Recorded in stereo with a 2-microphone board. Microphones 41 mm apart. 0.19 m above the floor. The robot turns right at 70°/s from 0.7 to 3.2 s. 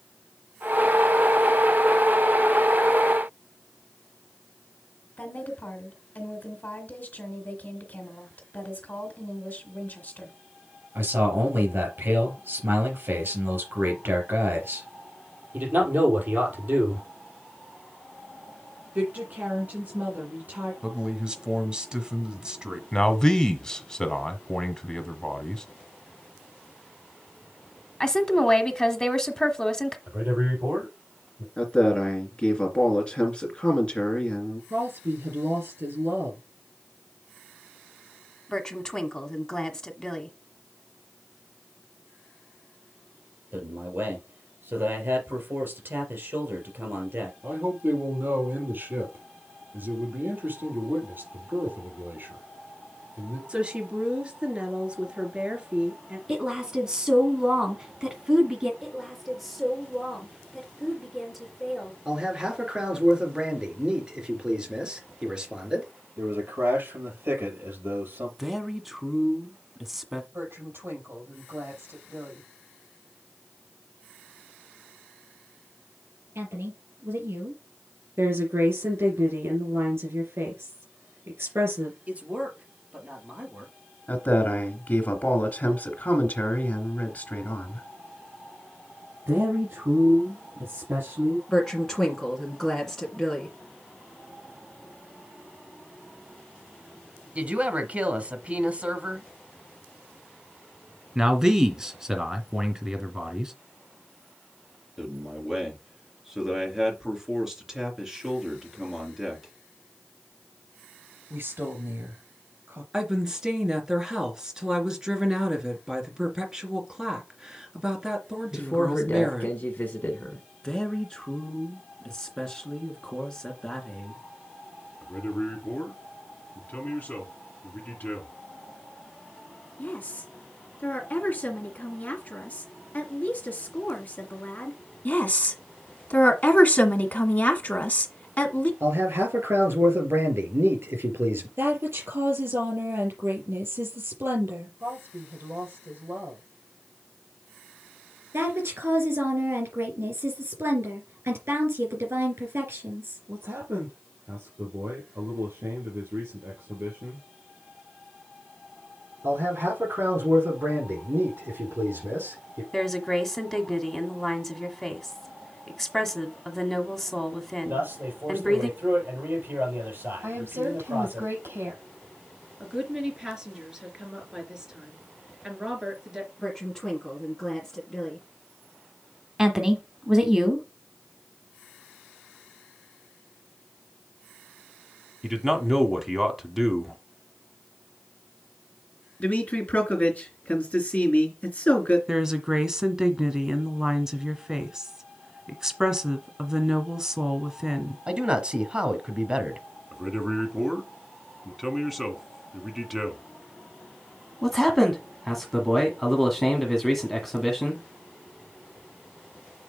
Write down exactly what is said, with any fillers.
Then they departed, and within five days' journey they came to Camelot, that is called in English Winchester. I saw only that pale, smiling face and those great dark eyes. He did not know what he ought to do. Victor Carrington's mother retired. Suddenly his form stiffened and straight. Now these, said I, pointing to the other bodies. I sent them away because they were superfluous and... I read every report. At that I gave up all attempts at commentary and... Crosby had lost his love. Bertram twinkled and glanced at Billy. In my way, so that I had perforce to tap his shoulder to come on deck. I hope they will know in the ship, as it would be interesting to witness the birth of a glacier. So she bruised the nettles with her bare feet, and it lasted so long that food began. It lasted so long that food began to fail. I'll have half a crown's worth of brandy, neat, if you please, miss. He responded. There was a crash from the thicket, as though something. Very true. Expect. Bertram twinkled and glanced at Billy. Anthony, was it you? There is a grace and dignity in the lines of your face. Expressive. It's work, but not my work. At that I gave up all attempts at commentary and read straight on. Very true, especially... Bertram twinkled and glanced at Billy. Did you ever kill a subpoena server? Now these, said I, pointing to the other bodies. In my way, so that I had perforce to tap his shoulder to come on deck. We stole near. I've been staying at their house till I was driven out of it by the perpetual clack about that Thornton Before girl's her death, marriage. Genji visited her. Very true, especially, of course, at that age. I read every report. Tell me yourself, every detail. Yes, there are ever so many coming after us. At least a score, said the lad. Yes, there are ever so many coming after us. At least I'll have half a crown's worth of brandy, neat, if you please. That which causes honor and greatness is the splendor. Crosby had lost his love. That which causes honor and greatness is the splendor and bounty of the divine perfections. What's happened? Asked the boy, a little ashamed of his recent exhibition. I'll have half a crown's worth of brandy, neat, if you please, miss. There is a grace and dignity in the lines of your face, expressive of the noble soul within. Thus they force their way through it and reappear on the other side. I observed him with great care. A good many passengers had come up by this time, and Robert, the deck... Bertram twinkled and glanced at Billy. Anthony, was it you? He did not know what he ought to do. Dmitri Prokofiev comes to see me. It's so good. There is a grace and dignity in the lines of your face, expressive of the noble soul within. I do not see how it could be bettered. I've read every report. You tell me yourself, every detail. What's happened? Asked the boy, a little ashamed of his recent exhibition.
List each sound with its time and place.
5.2 s a woman speaking: 45° left (ahead or behind), 2 m
10.9 s a man speaking: 60° right (ahead or behind), 4 m
15.5 s a man speaking: 45° right (ahead or behind), 4.5 m
18.9 s a woman speaking: 45° right (ahead or behind), 2.5 m
20.8 s a man speaking: 20° right (ahead or behind), 1.7 m
22.9 s a man speaking: 15° left (ahead or behind), 1.0 m
28.0 s a woman speaking: 15° left (ahead or behind), 1.0 m
30.1 s a man speaking: 55° right (ahead or behind), 6 m
31.6 s a man speaking: 25° left (ahead or behind), 2.5 m
34.7 s a woman speaking: 70° right (ahead or behind), 4.5 m
38.5 s a woman speaking: 15° left (ahead or behind), 1.3 m
43.5 s a man speaking: 55° right (ahead or behind), 3.5 m
47.4 s a man speaking: 50° right (ahead or behind), 6 m
53.5 s a woman speaking: 25° right (ahead or behind), 2.5 m
56.3 s a woman speaking: 20° right (ahead or behind), 1.9 m
58.8 s a woman speaking: centre (ahead or behind), 3 m
62.0 s a man speaking: 20° right (ahead or behind), 3.5 m
66.2 s a man speaking: 60° right (ahead or behind), 5.5 m
68.4 s a man speaking: 5° right (ahead or behind), 1.2 m
70.3 s a woman speaking: 60° right (ahead or behind), 6 m
76.3 s a woman speaking: 70° right (ahead or behind), 5 m
78.2 s a woman speaking: 75° right (ahead or behind), 5 m
82.1 s a man speaking: 35° right (ahead or behind), 3 m
84.1 s a man speaking: 45° left (ahead or behind), 1.7 m
89.3 s a man speaking: 65° right (ahead or behind), 3.5 m
91.5 s a woman speaking: 10° left (ahead or behind), 2.5 m
97.3 s a woman speaking: 35° right (ahead or behind), 1.2 m
101.2 s a man speaking: 15° right (ahead or behind), 1.3 m
105.0 s a man speaking: 10° right (ahead or behind), 3 m
111.3 s a woman speaking: 60° right (ahead or behind), 4 m
112.9 s a woman speaking: 15° right (ahead or behind), 2.5 m
118.5 s a man speaking: 40° left (ahead or behind), 1.3 m
120.6 s a man speaking: 15° left (ahead or behind), 2.5 m
125.0 s a man speaking: 45° left (ahead or behind), 2.5 m
129.8 s a woman speaking: 40° left (ahead or behind), 1.8 m
135.1 s a woman speaking: 40° left (ahead or behind), 1.5 m
138.8 s a man speaking: 70° right (ahead or behind), 4.5 m
141.6 s a woman speaking: 70° right (ahead or behind), 4.5 m
144.8 s a woman speaking: 60° right (ahead or behind), 4.5 m
148.3 s a woman speaking: 70° right (ahead or behind), 4.5 m
153.3 s a man speaking: 70° right (ahead or behind), 4 m
159.2 s a man speaking: 70° right (ahead or behind), 5.5 m
162.7 s a woman speaking: 10° left (ahead or behind), 1.4 m
167.7 s a man speaking: 55° right (ahead or behind), 6 m
170.2 s a woman speaking: 70° right (ahead or behind), 5.5 m
172.6 s a woman speaking: 15° right (ahead or behind), 3 m
176.4 s a woman speaking: 10° left (ahead or behind), 2 m
179.4 s a woman speaking: 15° right (ahead or behind), 1.0 m
185.2 s a man speaking: 10° right (ahead or behind), 1.7 m
189.2 s a man speaking: 40° left (ahead or behind), 3 m
192.1 s a woman speaking: 15° right (ahead or behind), 1.2 m
198.1 s a man speaking: 25° right (ahead or behind), 1.1 m
199.9 s a man speaking: centre (ahead or behind), 1.4 m
204.4 s a man speaking: 5° left (ahead or behind), 1.3 m